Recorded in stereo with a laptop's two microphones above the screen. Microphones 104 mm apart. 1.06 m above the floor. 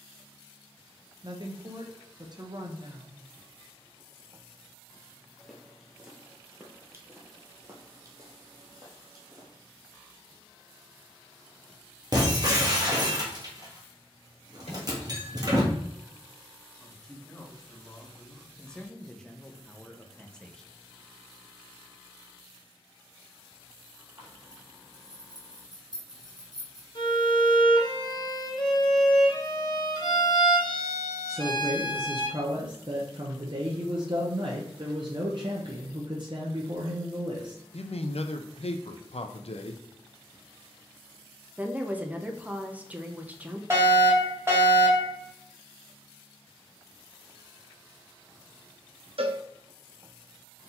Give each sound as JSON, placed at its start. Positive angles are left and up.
{"t": 1.2, "sound": "a woman speaking", "side_deg": -40, "distance_m": 0.7}
{"t": 5.4, "sound": "footsteps", "side_deg": 0, "distance_m": 1.1}
{"t": 12.1, "sound": "breaking glass", "side_deg": -40, "distance_m": 1.5}
{"t": 14.7, "sound": "a microwave", "side_deg": 75, "distance_m": 1.8}
{"t": 16.8, "sound": "a man speaking", "side_deg": 10, "distance_m": 1.7}
{"t": 18.6, "sound": "a man speaking", "side_deg": 5, "distance_m": 0.9}
{"t": 24.2, "sound": "a zipper", "side_deg": -40, "distance_m": 1.0}
{"t": 26.9, "sound": "a violin", "side_deg": 40, "distance_m": 1.0}
{"t": 31.3, "sound": "a man speaking", "side_deg": -50, "distance_m": 0.6}
{"t": 37.7, "sound": "a man speaking", "side_deg": 75, "distance_m": 0.5}
{"t": 41.6, "sound": "a woman speaking", "side_deg": -15, "distance_m": 0.7}
{"t": 43.7, "sound": "a fire alarm", "side_deg": -25, "distance_m": 1.8}
{"t": 49.2, "sound": "a cowbell", "side_deg": -65, "distance_m": 0.6}